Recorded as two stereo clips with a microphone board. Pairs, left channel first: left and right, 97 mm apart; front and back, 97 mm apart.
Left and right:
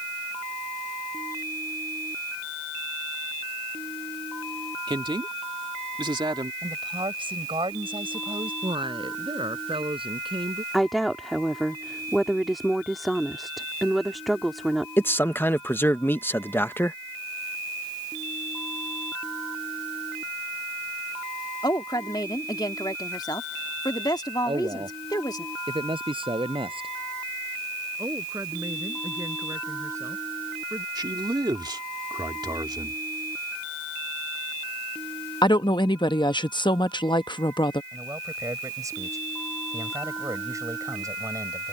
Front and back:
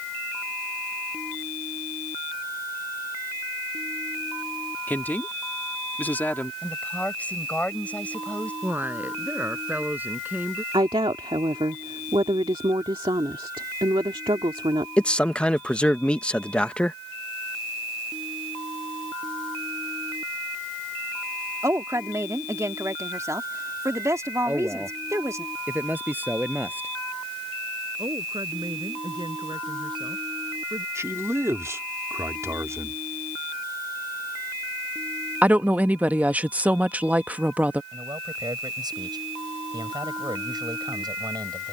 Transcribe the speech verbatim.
Hinting? Missus Adam. And the parks and gardens, I suppose? Why, there are fellows in Cambridge. I doubt, however, whether it is more dishonest, and whether struggles were not... It's some kind of preserved meat, said the doctor. Oh, cried the maiden, again correcting herself. For the best of all oh, reasons, well. there was... N if it must be so, it must. Oh, cried the maiden, again correcting herself. For she lives, cried Tarzan. I don't know anybody I should so much like for a brother. In a well-prepared written speech, the emphatic word usually comes at one end of the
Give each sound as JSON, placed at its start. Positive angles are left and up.
{"t": 4.9, "sound": "a woman speaking", "azimuth_deg": -70}
{"t": 6.6, "sound": "a woman speaking", "azimuth_deg": -75}
{"t": 8.6, "sound": "a woman speaking", "azimuth_deg": -110}
{"t": 10.7, "sound": "a woman speaking", "azimuth_deg": 180}
{"t": 15.0, "sound": "a man speaking", "azimuth_deg": 65}
{"t": 21.6, "sound": "a woman speaking", "azimuth_deg": 125}
{"t": 24.5, "sound": "a man speaking", "azimuth_deg": -110}
{"t": 28.0, "sound": "a woman speaking", "azimuth_deg": -145}
{"t": 30.9, "sound": "a man speaking", "azimuth_deg": -125}
{"t": 35.4, "sound": "a woman speaking", "azimuth_deg": 110}
{"t": 37.9, "sound": "a man speaking", "azimuth_deg": -140}